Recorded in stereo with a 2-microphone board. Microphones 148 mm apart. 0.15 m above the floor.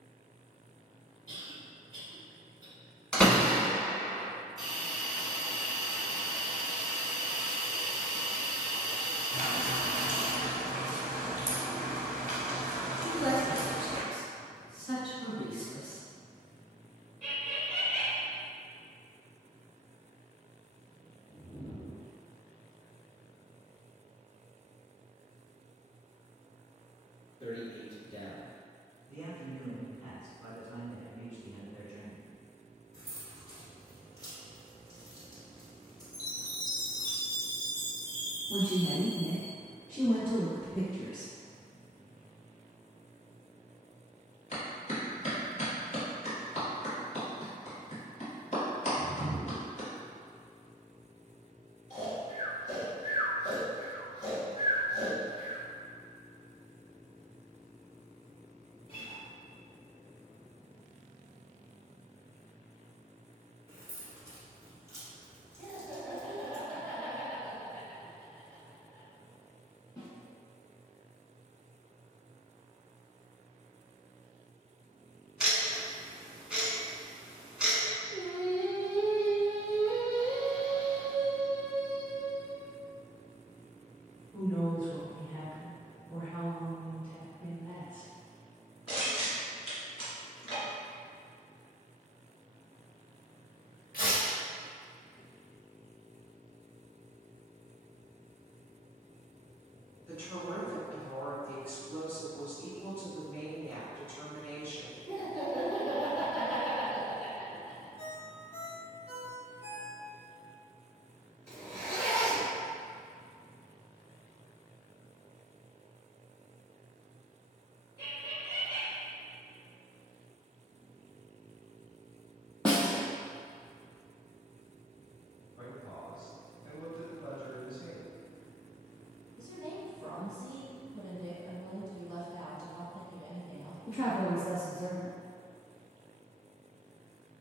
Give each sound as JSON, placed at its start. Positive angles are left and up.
{"t": 1.3, "sound": "a cough", "side_deg": -30, "distance_m": 1.3}
{"t": 3.1, "sound": "a door slam", "side_deg": 5, "distance_m": 0.9}
{"t": 4.6, "sound": "a hiss", "side_deg": 0, "distance_m": 1.0}
{"t": 9.3, "sound": "frying", "side_deg": -60, "distance_m": 0.9}
{"t": 13.0, "sound": "a man speaking", "side_deg": 35, "distance_m": 1.4}
{"t": 17.2, "sound": "laughter", "side_deg": 5, "distance_m": 1.2}
{"t": 21.3, "sound": "a whoosh", "side_deg": -25, "distance_m": 0.6}
{"t": 27.4, "sound": "a man speaking", "side_deg": 40, "distance_m": 1.4}
{"t": 29.1, "sound": "a man speaking", "side_deg": 0, "distance_m": 1.7}
{"t": 32.9, "sound": "keys jangling", "side_deg": 25, "distance_m": 1.5}
{"t": 36.1, "sound": "a chime", "side_deg": 55, "distance_m": 1.6}
{"t": 38.5, "sound": "a woman speaking", "side_deg": 15, "distance_m": 1.8}
{"t": 44.5, "sound": "a clap", "side_deg": 50, "distance_m": 1.4}
{"t": 49.0, "sound": "a whoosh", "side_deg": -65, "distance_m": 1.1}
{"t": 51.9, "sound": "snoring", "side_deg": 55, "distance_m": 1.2}
{"t": 58.9, "sound": "a guitar", "side_deg": 40, "distance_m": 1.7}
{"t": 63.7, "sound": "keys jangling", "side_deg": -20, "distance_m": 1.1}
{"t": 65.6, "sound": "laughter", "side_deg": 10, "distance_m": 2.0}
{"t": 70.0, "sound": "a snare drum", "side_deg": 25, "distance_m": 1.0}
{"t": 75.4, "sound": "ticking", "side_deg": -5, "distance_m": 0.7}
{"t": 78.1, "sound": "singing", "side_deg": -35, "distance_m": 1.4}
{"t": 84.3, "sound": "a woman speaking", "side_deg": 10, "distance_m": 1.9}
{"t": 88.9, "sound": "crushing", "side_deg": 40, "distance_m": 1.6}
{"t": 93.9, "sound": "tearing paper", "side_deg": 80, "distance_m": 1.2}
{"t": 100.1, "sound": "a woman speaking", "side_deg": 10, "distance_m": 1.5}
{"t": 105.1, "sound": "laughter", "side_deg": 0, "distance_m": 1.3}
{"t": 108.0, "sound": "a ringtone", "side_deg": 45, "distance_m": 1.6}
{"t": 111.5, "sound": "a zipper", "side_deg": 5, "distance_m": 1.9}
{"t": 118.0, "sound": "laughter", "side_deg": -15, "distance_m": 1.0}
{"t": 122.7, "sound": "a snare drum", "side_deg": 5, "distance_m": 0.9}
{"t": 125.6, "sound": "a man speaking", "side_deg": 35, "distance_m": 1.9}
{"t": 129.4, "sound": "a woman speaking", "side_deg": -25, "distance_m": 1.1}
{"t": 133.9, "sound": "a woman speaking", "side_deg": 40, "distance_m": 2.0}